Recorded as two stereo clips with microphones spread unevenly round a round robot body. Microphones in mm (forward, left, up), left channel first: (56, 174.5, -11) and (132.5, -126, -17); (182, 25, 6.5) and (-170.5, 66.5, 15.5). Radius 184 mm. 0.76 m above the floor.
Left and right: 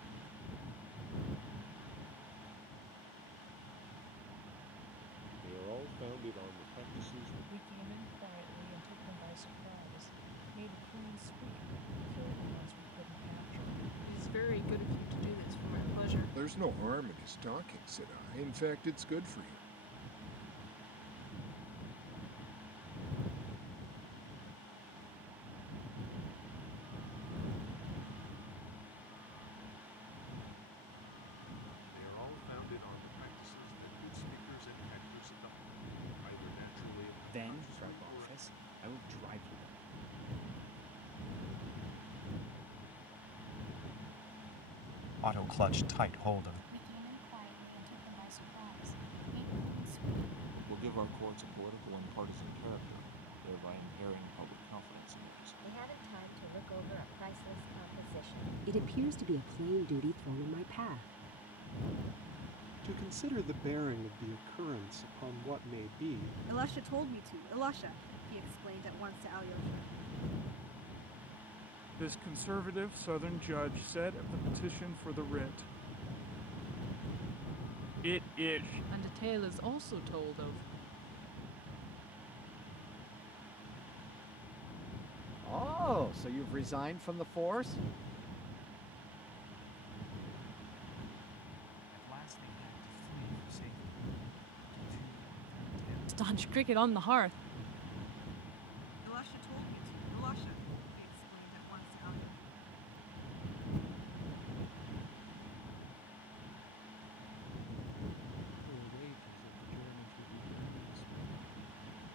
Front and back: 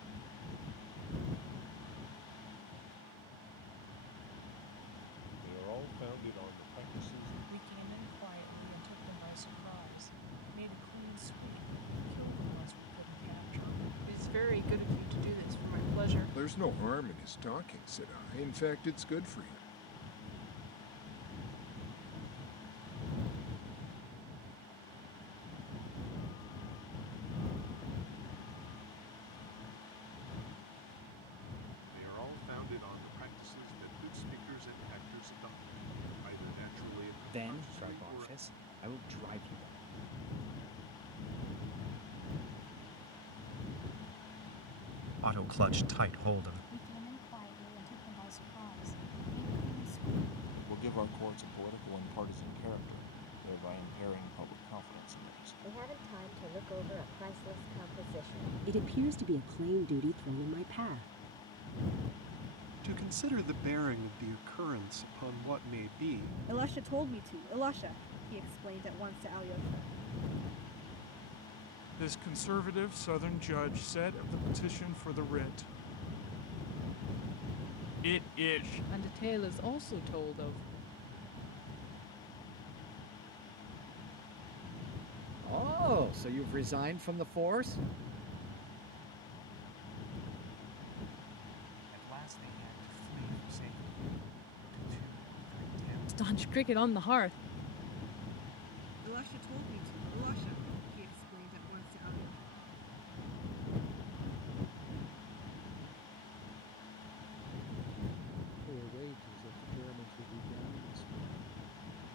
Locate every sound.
5.4 s a man speaking: 5° right
7.5 s a woman speaking: 145° right
14.1 s a woman speaking: 155° left
16.4 s a man speaking: 45° right
31.9 s a man speaking: 145° left
37.3 s a man speaking: 125° right
45.2 s a man speaking: 125° left
46.7 s a woman speaking: 90° right
50.5 s a man speaking: 50° right
55.6 s a woman speaking: 105° right
58.7 s a woman speaking: 125° right
62.8 s a man speaking: 145° right
66.5 s a woman speaking: 115° right
72.0 s a woman speaking: 10° left
78.9 s a woman speaking: 60° right
85.4 s a man speaking: 160° right
91.9 s a man speaking: 145° left
96.1 s a woman speaking: 65° right
99.0 s a woman speaking: 110° left
108.7 s a man speaking: 75° left